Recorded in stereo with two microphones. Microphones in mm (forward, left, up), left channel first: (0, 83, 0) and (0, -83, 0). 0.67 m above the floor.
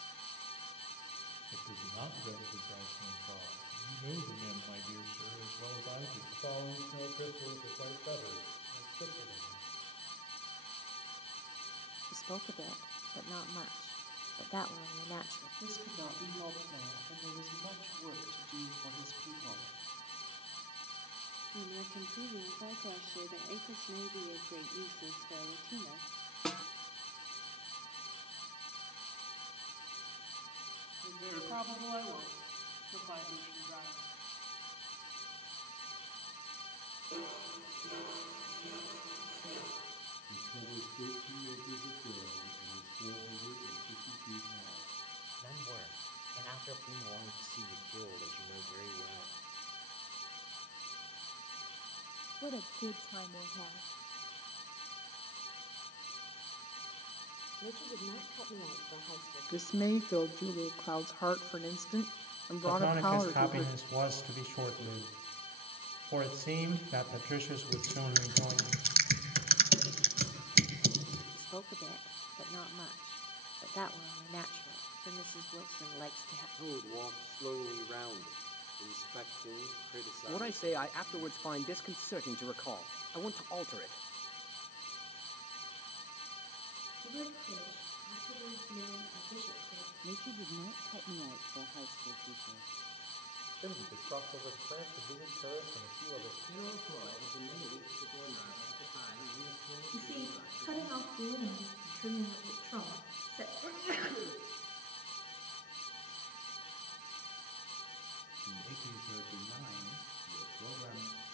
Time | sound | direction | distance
1.5 | a man speaking | 60° right (ahead or behind) | 4 m
6.3 | a man speaking | 60° left (ahead or behind) | 3.5 m
12.1 | a woman speaking | 25° left (ahead or behind) | 0.9 m
15.6 | a woman speaking | 35° right (ahead or behind) | 4.5 m
21.5 | a woman speaking | 50° right (ahead or behind) | 1.6 m
26.4 | a snare drum | 5° left (ahead or behind) | 1.0 m
31.0 | a woman speaking | 40° right (ahead or behind) | 5.5 m
37.1 | dishes clattering | 65° right (ahead or behind) | 8 m
40.3 | a man speaking | 45° left (ahead or behind) | 9 m
45.4 | a man speaking | 5° right (ahead or behind) | 2.5 m
46.9 | a man speaking | 55° right (ahead or behind) | 2 m
52.4 | a woman speaking | 35° left (ahead or behind) | 0.7 m
57.6 | a woman speaking | 45° left (ahead or behind) | 3 m
59.5 | a woman speaking | 20° left (ahead or behind) | 0.8 m
62.7 | a man speaking | 70° right (ahead or behind) | 3 m
67.7 | typing on a keyboard | 70° right (ahead or behind) | 2.5 m
71.3 | a woman speaking | 10° left (ahead or behind) | 1.2 m
76.6 | a man speaking | 20° right (ahead or behind) | 1.6 m
80.3 | a man speaking | 15° left (ahead or behind) | 0.7 m
87.0 | a woman speaking | 35° right (ahead or behind) | 9 m
90.0 | a woman speaking | 40° right (ahead or behind) | 1.1 m
93.6 | a man speaking | 30° right (ahead or behind) | 3 m
96.5 | a man speaking | 30° left (ahead or behind) | 5.5 m
99.9 | a woman speaking | 15° right (ahead or behind) | 9.5 m
103.6 | a sneeze | 60° right (ahead or behind) | 4.5 m
108.5 | a man speaking | 60° right (ahead or behind) | 4 m